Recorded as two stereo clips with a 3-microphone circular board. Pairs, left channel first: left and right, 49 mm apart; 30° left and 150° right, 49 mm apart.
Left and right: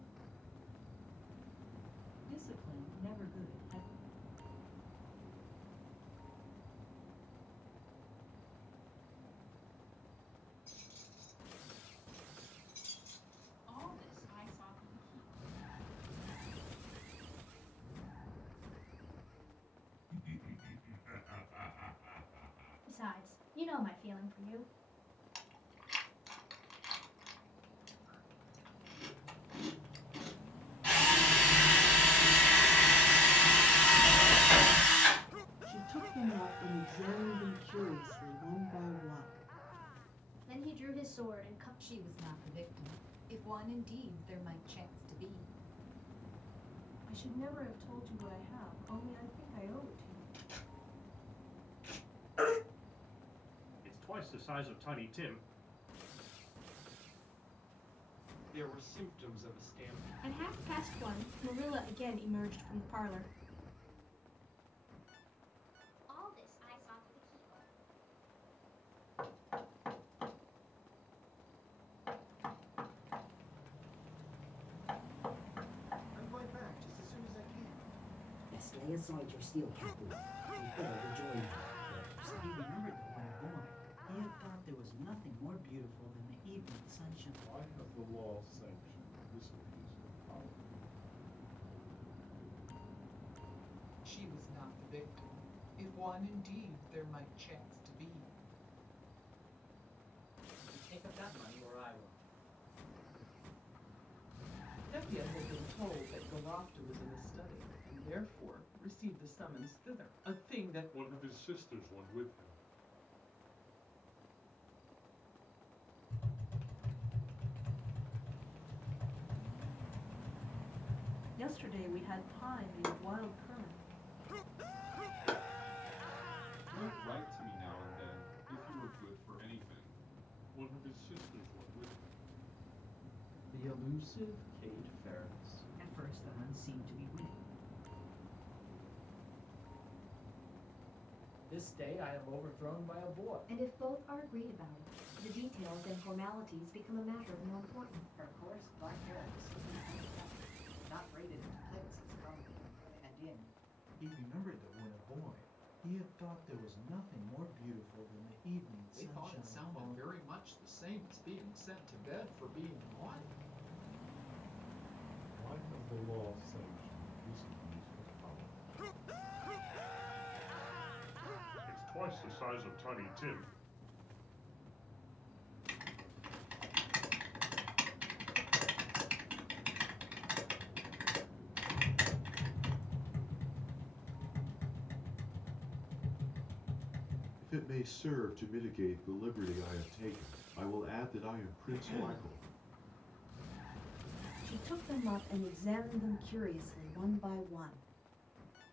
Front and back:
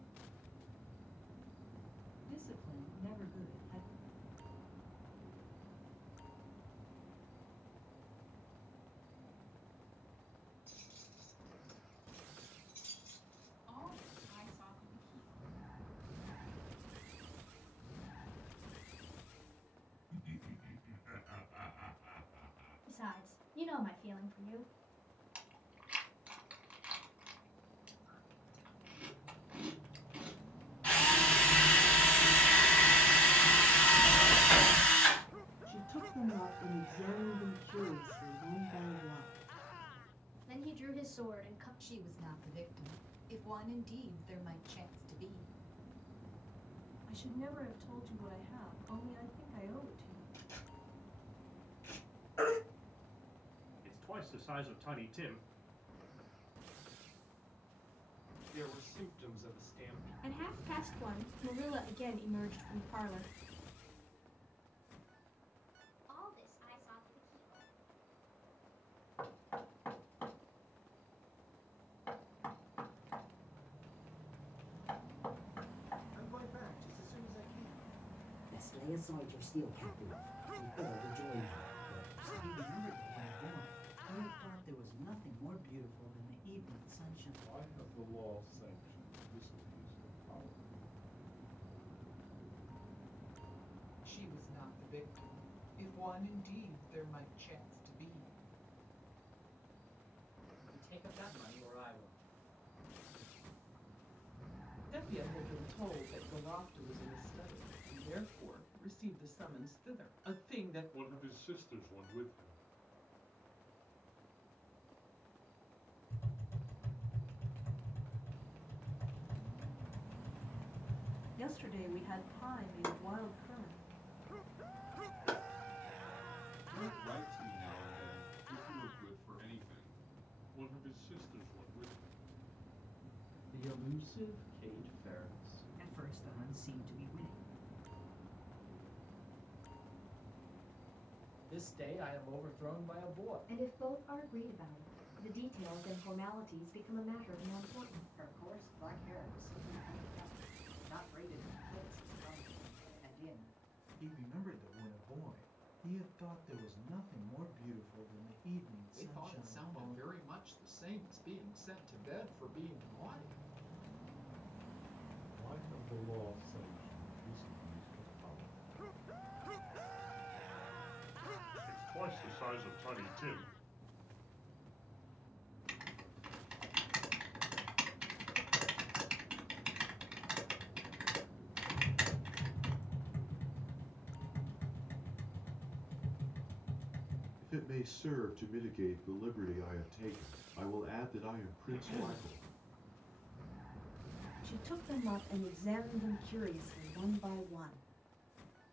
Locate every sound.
2.2 s a woman speaking: 70° left, 2 m
10.7 s keys jangling: 70° left, 1.2 m
13.7 s a woman speaking: 115° left, 1.6 m
20.1 s laughter: 85° left, 1.7 m
22.9 s a woman speaking: 70° left, 1.2 m
25.4 s chewing: straight behind, 1.0 m
30.8 s a drill: 45° left, 1.6 m
35.7 s a woman speaking: 15° left, 2.5 m
40.5 s a woman speaking: 55° right, 1.2 m
41.8 s a woman speaking: 50° right, 1.1 m
47.1 s a woman speaking: 120° left, 1.1 m
50.3 s tearing paper: 40° left, 2.5 m
52.4 s a baby crying: 35° left, 2.5 m
53.8 s a man speaking: 160° left, 1.5 m
58.5 s a man speaking: 40° left, 3 m
60.2 s a woman speaking: 30° left, 1.0 m
66.1 s a woman speaking: 20° left, 3 m
69.2 s knocking: 25° left, 1.1 m
76.1 s a man speaking: 20° left, 1.7 m
78.5 s a man speaking: 45° left, 2.5 m
82.4 s a man speaking: 25° left, 2.0 m
87.4 s a man speaking: 25° left, 1.9 m
94.0 s a woman speaking: 5° left, 1.5 m
100.7 s a man speaking: 20° left, 2.5 m
104.9 s a woman speaking: 90° left, 1.1 m
110.9 s a man speaking: 35° left, 2 m
116.1 s tapping: 50° left, 3 m
121.4 s a woman speaking: 45° left, 1.1 m
122.8 s chopping: 20° left, 1.1 m
126.7 s a man speaking: 120° left, 1.5 m
130.5 s a man speaking: 145° left, 1.4 m
133.5 s a woman speaking: 75° left, 1.8 m
135.8 s a man speaking: 90° right, 1.6 m
141.5 s a man speaking: 95° left, 1.4 m
143.5 s a woman speaking: 10° left, 2.5 m
148.2 s a man speaking: 65° left, 1.8 m
154.0 s a man speaking: 125° right, 1.4 m
158.9 s a woman speaking: 130° right, 1.5 m
165.4 s a man speaking: 65° left, 2 m
171.7 s a man speaking: 15° left, 1.3 m
175.7 s writing: 105° right, 1.2 m
181.7 s tapping: 65° left, 1.2 m
187.4 s a man speaking: 165° left, 1.6 m
191.7 s a cough: 90° right, 1.3 m
194.4 s a woman speaking: 75° left, 1.1 m